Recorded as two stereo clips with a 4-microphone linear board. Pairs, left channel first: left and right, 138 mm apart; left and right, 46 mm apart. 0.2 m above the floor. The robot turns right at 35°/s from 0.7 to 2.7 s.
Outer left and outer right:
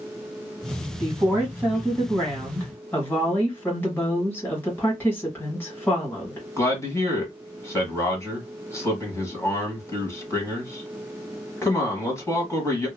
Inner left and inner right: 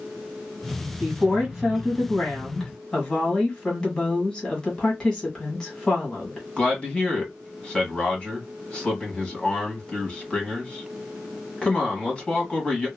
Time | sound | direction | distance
1.0 | a woman speaking | 30° right | 1.5 m
6.6 | a man speaking | 20° left (ahead or behind) | 1.4 m